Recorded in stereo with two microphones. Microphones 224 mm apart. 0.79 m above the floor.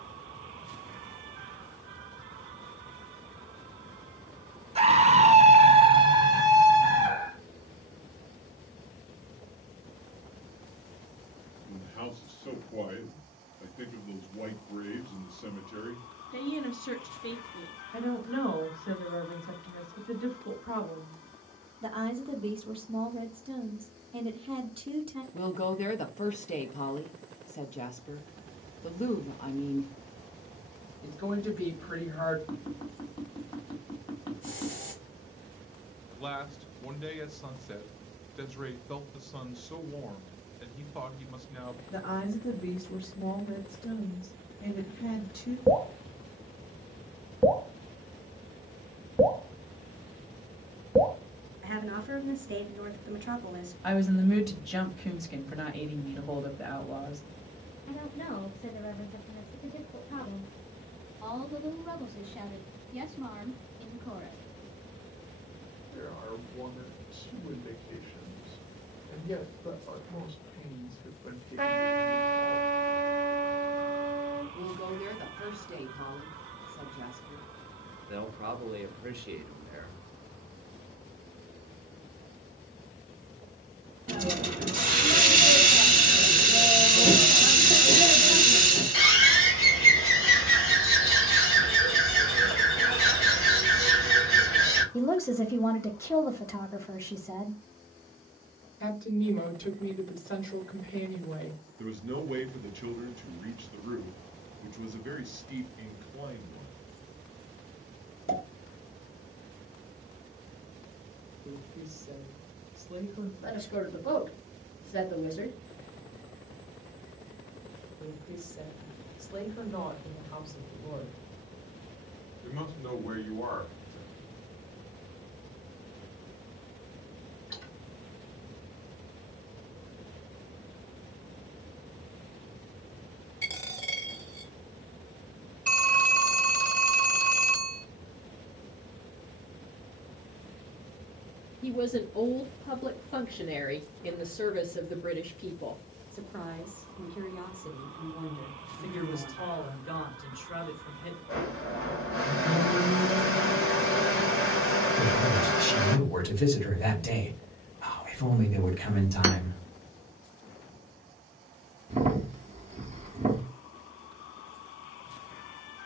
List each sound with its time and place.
4.8 s a scream: 25° right (ahead or behind), 0.6 m; by 7.4 s 10° right (ahead or behind), 1.2 m
11.7 s a man speaking: 45° left (ahead or behind), 1.0 m
16.3 s a woman speaking: 60° left (ahead or behind), 0.9 m
17.9 s a woman speaking: 75° left (ahead or behind), 1.5 m
21.8 s a woman speaking: 25° right (ahead or behind), 0.9 m
25.3 s a woman speaking: 35° left (ahead or behind), 0.6 m
31.0 s a woman speaking: 65° left (ahead or behind), 2 m
32.5 s tapping: 20° left (ahead or behind), 0.9 m
34.4 s a hiss: 60° left (ahead or behind), 1.4 m
36.1 s a man speaking: centre (ahead or behind), 0.6 m
41.9 s a woman speaking: 45° left (ahead or behind), 1.2 m
45.7 s dripping: 5° right (ahead or behind), 0.6 m
51.6 s a woman speaking: 55° right (ahead or behind), 0.9 m
53.8 s a woman speaking: 15° left (ahead or behind), 1.0 m
57.9 s a woman speaking: 35° left (ahead or behind), 0.7 m
61.2 s a woman speaking: centre (ahead or behind), 1.2 m
65.9 s a man speaking: 20° left (ahead or behind), 1.2 m
71.6 s a trumpet: 35° right (ahead or behind), 0.7 m
74.5 s a woman speaking: 50° right (ahead or behind), 1.0 m
78.1 s a man speaking: 45° right (ahead or behind), 0.8 m
84.1 s a hiss: 35° right (ahead or behind), 0.8 m
88.9 s a bird: 70° left (ahead or behind), 1.9 m
94.9 s a woman speaking: 10° left (ahead or behind), 0.8 m
98.8 s a woman speaking: 60° left (ahead or behind), 2.0 m
101.8 s a man speaking: 55° right (ahead or behind), 0.9 m
108.3 s a pop: 65° left (ahead or behind), 2.0 m
111.5 s a woman speaking: 30° right (ahead or behind), 0.7 m
113.4 s a woman speaking: 35° left (ahead or behind), 1.8 m
118.0 s a woman speaking: 20° left (ahead or behind), 1.4 m
122.4 s a man speaking: 45° left (ahead or behind), 1.6 m
127.5 s a splash: 70° left (ahead or behind), 2 m
133.4 s a dropped coin: 10° left (ahead or behind), 0.9 m
135.7 s a phone ringing: 35° right (ahead or behind), 0.8 m
141.6 s a woman speaking: 40° left (ahead or behind), 1.2 m
146.1 s a woman speaking: 5° left (ahead or behind), 1.0 m
148.7 s a man speaking: 70° left (ahead or behind), 1.6 m
151.3 s a blender: 70° left (ahead or behind), 1.6 m
155.0 s a man speaking: 45° left (ahead or behind), 1.6 m
159.2 s hammering: 10° right (ahead or behind), 0.6 m
161.9 s a crack: 30° right (ahead or behind), 0.5 m